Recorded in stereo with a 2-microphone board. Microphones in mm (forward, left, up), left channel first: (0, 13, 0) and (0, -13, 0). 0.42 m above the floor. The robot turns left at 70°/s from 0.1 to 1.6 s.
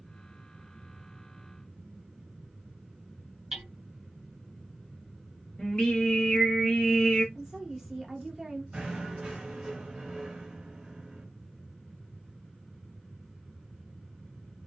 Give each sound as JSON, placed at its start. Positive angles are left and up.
{"t": 3.5, "sound": "hammering", "side_deg": -15, "distance_m": 1.1}
{"t": 5.6, "sound": "singing", "side_deg": 45, "distance_m": 1.0}
{"t": 7.3, "sound": "a woman speaking", "side_deg": -20, "distance_m": 0.8}
{"t": 8.7, "sound": "knocking", "side_deg": -35, "distance_m": 1.1}